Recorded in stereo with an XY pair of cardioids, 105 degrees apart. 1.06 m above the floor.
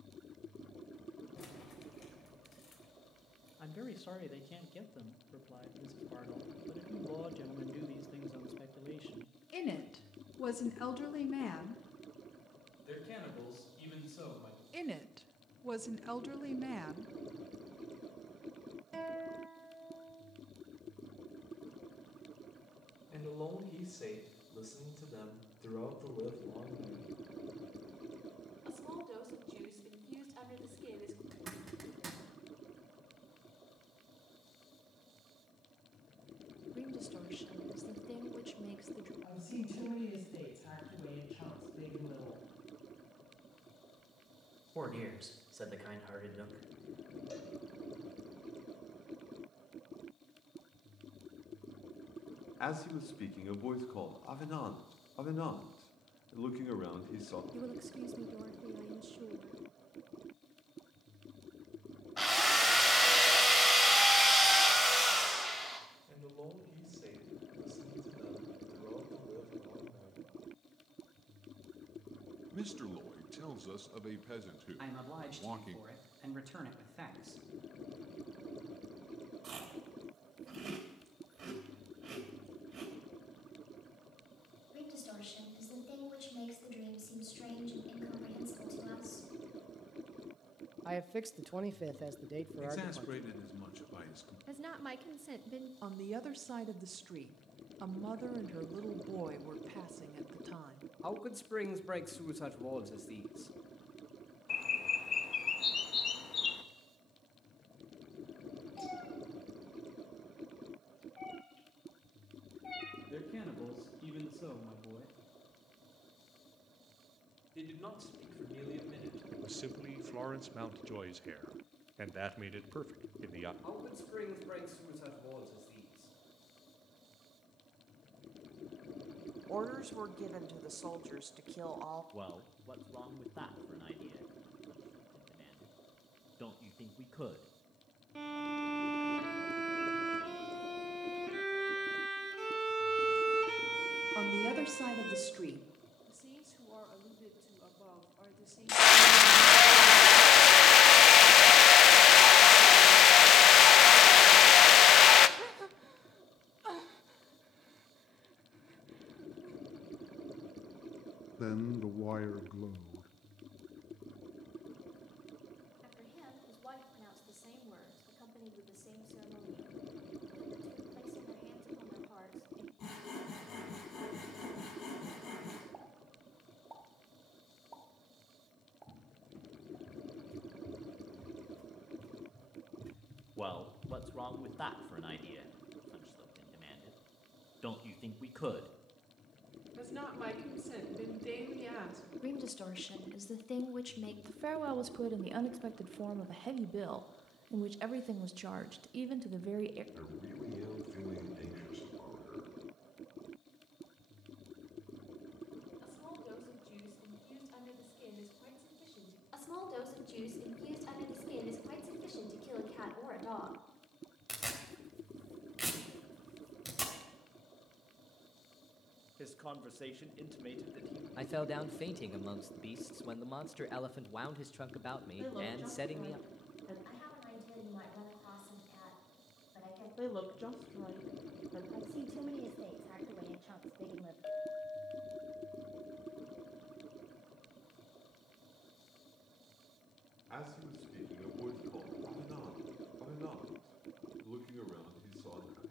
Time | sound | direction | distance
1.4 | keys jangling | 55° left | 3.5 m
3.6 | a man speaking | 35° left | 1.4 m
9.5 | a woman speaking | 60° left | 0.9 m
12.8 | a man speaking | 70° left | 5 m
14.7 | a woman speaking | 15° right | 0.5 m
18.9 | a guitar | 35° right | 1.8 m
23.1 | a man speaking | 30° left | 3.5 m
28.6 | a woman speaking | 40° right | 3 m
31.3 | a zipper | 35° right | 2 m
36.7 | a woman speaking | 25° left | 1.2 m
39.2 | a woman speaking | 70° left | 6.5 m
44.8 | a man speaking | 15° right | 4 m
47.3 | a cowbell | 30° left | 4 m
52.6 | a man speaking | 65° left | 1.3 m
57.5 | a woman speaking | 45° right | 1.2 m
62.2 | a drill | 5° left | 4 m
66.1 | a man speaking | 15° right | 4.5 m
72.5 | a man speaking | 20° right | 0.8 m
74.8 | a man speaking | 25° right | 1.6 m
79.4 | chewing | 55° right | 3.5 m
84.7 | a woman speaking | 70° left | 5.5 m
90.8 | a man speaking | 25° right | 0.6 m
92.6 | a man speaking | 70° left | 1.2 m
94.5 | a woman speaking | 30° right | 0.9 m
95.8 | a woman speaking | 50° right | 0.9 m
101.0 | a man speaking | 15° left | 0.9 m
104.5 | a bird | 45° left | 1.1 m
108.8 | a cat meowing | 40° left | 3.5 m
113.1 | a man speaking | 15° left | 1.4 m
117.5 | a man speaking | 5° right | 3 m
119.3 | a man speaking | 30° right | 0.7 m
123.6 | a man speaking | 70° left | 3.5 m
129.5 | a woman speaking | 45° right | 1.0 m
132.1 | a man speaking | 5° right | 0.7 m
138.2 | a violin | 20° right | 2 m
144.2 | a woman speaking | 20° right | 1.7 m
146.1 | a woman speaking | straight ahead | 2.5 m
148.7 | a scream | 65° left | 0.8 m
155.4 | a gasp | 15° right | 0.5 m
161.4 | a man speaking | 55° left | 0.5 m
165.8 | a woman speaking | 10° left | 3 m
172.8 | sawing | 65° left | 6 m
175.7 | a pop | 20° right | 1.3 m
178.9 | a cupboard door | 5° right | 3.5 m
183.4 | a man speaking | 5° left | 1.4 m
189.8 | a woman speaking | 15° right | 3 m
192.2 | a woman speaking | 40° left | 1.5 m
194.2 | a woman speaking | 55° right | 1.0 m
199.9 | a man speaking | 15° left | 4 m
205.8 | a woman speaking | 50° left | 4 m
209.3 | a woman speaking | 35° left | 3.5 m
214.3 | tearing paper | straight ahead | 3 m
219.2 | a man speaking | 15° right | 1.0 m
221.2 | a man speaking | 15° left | 0.8 m
225.2 | a woman speaking | 15° left | 3 m
226.8 | a woman speaking | 70° left | 6 m
230.0 | a woman speaking | 20° left | 1.1 m
231.7 | a woman speaking | 30° right | 1.0 m
234.2 | a clink | 50° left | 4.5 m
240.3 | a man speaking | 20° right | 4 m